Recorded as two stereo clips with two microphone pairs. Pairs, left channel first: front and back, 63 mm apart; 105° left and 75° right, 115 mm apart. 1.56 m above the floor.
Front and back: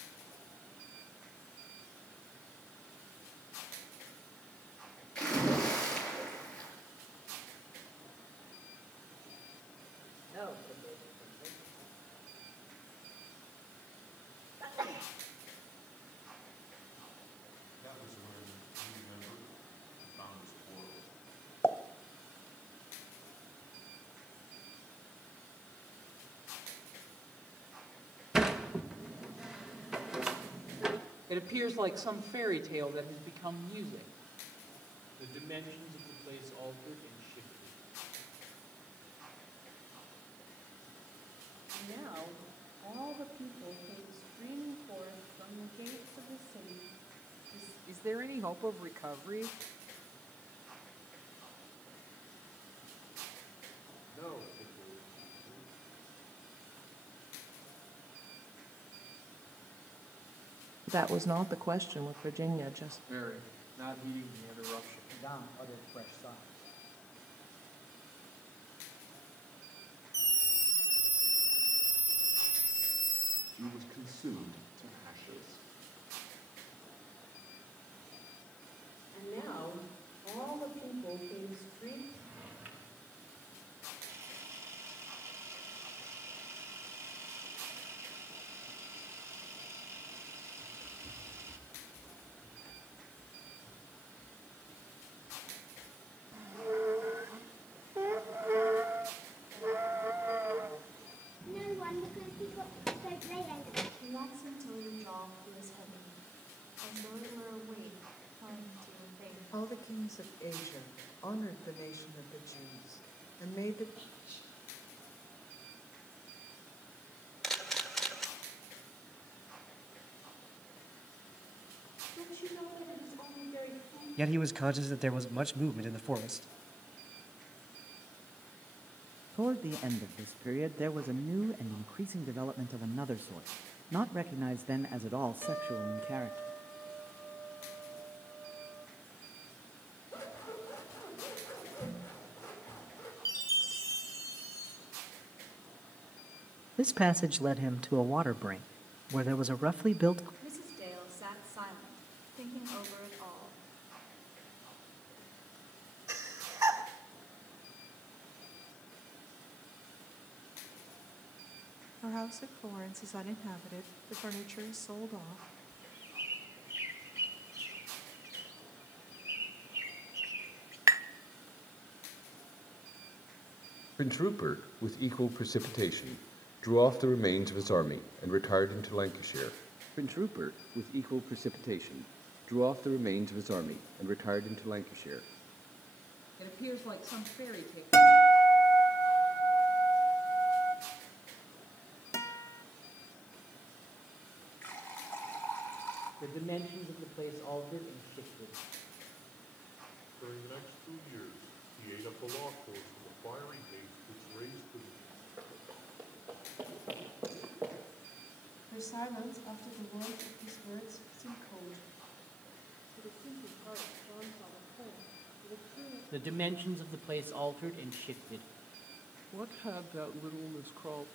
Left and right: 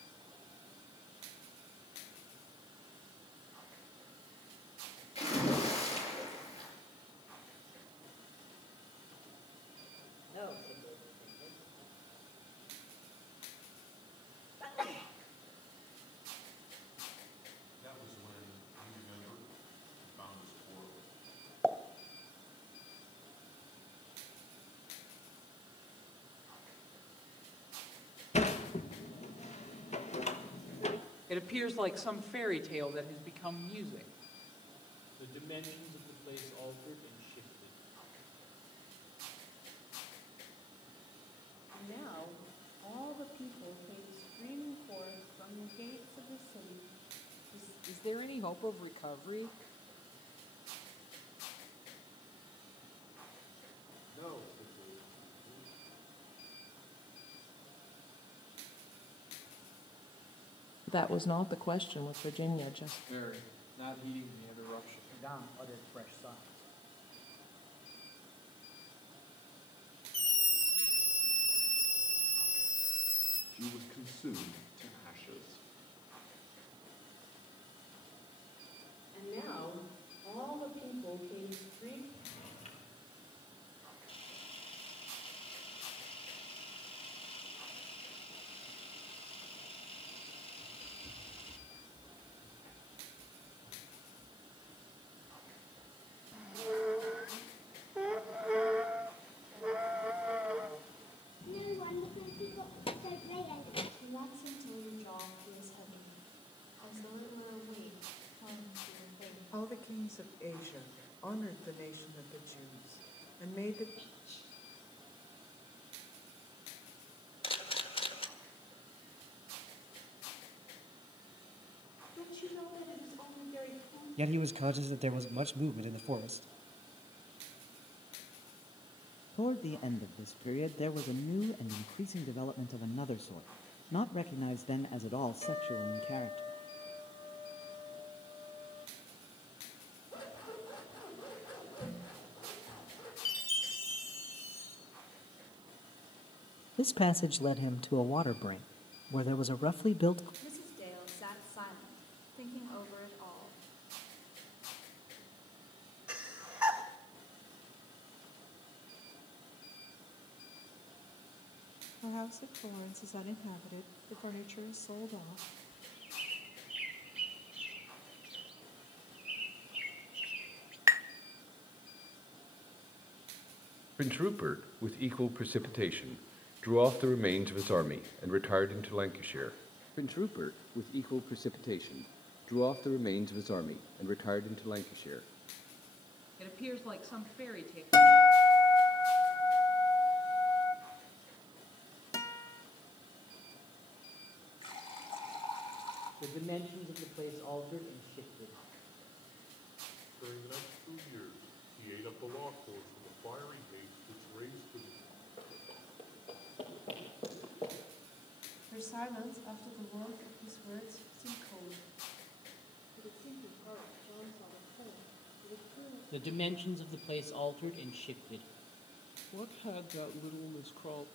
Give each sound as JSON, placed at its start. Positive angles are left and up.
{"t": 5.2, "sound": "a splash", "azimuth_deg": 80, "distance_m": 6.5}
{"t": 10.3, "sound": "a man speaking", "azimuth_deg": 115, "distance_m": 5.0}
{"t": 14.6, "sound": "a sneeze", "azimuth_deg": -175, "distance_m": 2.5}
{"t": 17.8, "sound": "a man speaking", "azimuth_deg": 50, "distance_m": 9.5}
{"t": 21.6, "sound": "a pop", "azimuth_deg": 30, "distance_m": 1.7}
{"t": 28.3, "sound": "a sliding door", "azimuth_deg": 100, "distance_m": 1.5}
{"t": 31.3, "sound": "a woman speaking", "azimuth_deg": -165, "distance_m": 1.8}
{"t": 35.2, "sound": "a man speaking", "azimuth_deg": 150, "distance_m": 4.5}
{"t": 41.7, "sound": "a woman speaking", "azimuth_deg": 165, "distance_m": 4.0}
{"t": 47.9, "sound": "a woman speaking", "azimuth_deg": 135, "distance_m": 1.2}
{"t": 54.1, "sound": "a man speaking", "azimuth_deg": 55, "distance_m": 4.0}
{"t": 60.9, "sound": "a woman speaking", "azimuth_deg": 145, "distance_m": 0.6}
{"t": 63.1, "sound": "a man speaking", "azimuth_deg": 135, "distance_m": 3.5}
{"t": 65.1, "sound": "a man speaking", "azimuth_deg": 30, "distance_m": 1.7}
{"t": 70.1, "sound": "a scream", "azimuth_deg": 40, "distance_m": 7.0}
{"t": 73.5, "sound": "a man speaking", "azimuth_deg": 170, "distance_m": 3.0}
{"t": 79.1, "sound": "a woman speaking", "azimuth_deg": 55, "distance_m": 7.5}
{"t": 82.1, "sound": "a drawer", "azimuth_deg": 115, "distance_m": 5.5}
{"t": 84.1, "sound": "a camera shutter", "azimuth_deg": 140, "distance_m": 2.5}
{"t": 90.6, "sound": "running footsteps", "azimuth_deg": 85, "distance_m": 6.5}
{"t": 96.3, "sound": "a squeak", "azimuth_deg": -155, "distance_m": 0.9}
{"t": 101.4, "sound": "a child speaking", "azimuth_deg": 85, "distance_m": 0.9}
{"t": 104.0, "sound": "a woman speaking", "azimuth_deg": 140, "distance_m": 6.0}
{"t": 109.5, "sound": "a woman speaking", "azimuth_deg": 40, "distance_m": 2.5}
{"t": 114.0, "sound": "whispering", "azimuth_deg": 115, "distance_m": 9.5}
{"t": 117.4, "sound": "a camera shutter", "azimuth_deg": 85, "distance_m": 1.9}
{"t": 122.2, "sound": "a woman speaking", "azimuth_deg": 55, "distance_m": 5.5}
{"t": 124.2, "sound": "a man speaking", "azimuth_deg": -95, "distance_m": 0.7}
{"t": 129.3, "sound": "a man speaking", "azimuth_deg": 125, "distance_m": 0.6}
{"t": 135.4, "sound": "a guitar", "azimuth_deg": 120, "distance_m": 5.0}
{"t": 140.1, "sound": "scissors", "azimuth_deg": 55, "distance_m": 5.5}
{"t": 143.2, "sound": "a chime", "azimuth_deg": 35, "distance_m": 6.0}
{"t": 146.8, "sound": "a man speaking", "azimuth_deg": 110, "distance_m": 0.7}
{"t": 150.4, "sound": "a woman speaking", "azimuth_deg": 155, "distance_m": 4.5}
{"t": 156.1, "sound": "breathing", "azimuth_deg": -155, "distance_m": 2.5}
{"t": 162.0, "sound": "a woman speaking", "azimuth_deg": 85, "distance_m": 1.5}
{"t": 165.7, "sound": "a bird", "azimuth_deg": -155, "distance_m": 2.0}
{"t": 170.9, "sound": "tapping", "azimuth_deg": -140, "distance_m": 0.6}
{"t": 174.0, "sound": "a man speaking", "azimuth_deg": 5, "distance_m": 0.8}
{"t": 180.0, "sound": "a man speaking", "azimuth_deg": 155, "distance_m": 0.7}
{"t": 186.4, "sound": "a woman speaking", "azimuth_deg": 25, "distance_m": 3.0}
{"t": 187.9, "sound": "a guitar", "azimuth_deg": 50, "distance_m": 2.5}
{"t": 192.1, "sound": "a guitar", "azimuth_deg": 45, "distance_m": 0.8}
{"t": 194.6, "sound": "a running tap", "azimuth_deg": 65, "distance_m": 3.5}
{"t": 196.2, "sound": "a man speaking", "azimuth_deg": 45, "distance_m": 2.0}
{"t": 200.2, "sound": "a man speaking", "azimuth_deg": 50, "distance_m": 4.0}
{"t": 205.1, "sound": "running footsteps", "azimuth_deg": 140, "distance_m": 8.5}
{"t": 208.7, "sound": "a woman speaking", "azimuth_deg": 35, "distance_m": 4.0}
{"t": 213.0, "sound": "a woman speaking", "azimuth_deg": 110, "distance_m": 3.5}
{"t": 216.1, "sound": "a man speaking", "azimuth_deg": 125, "distance_m": 1.6}
{"t": 219.3, "sound": "a woman speaking", "azimuth_deg": 125, "distance_m": 1.2}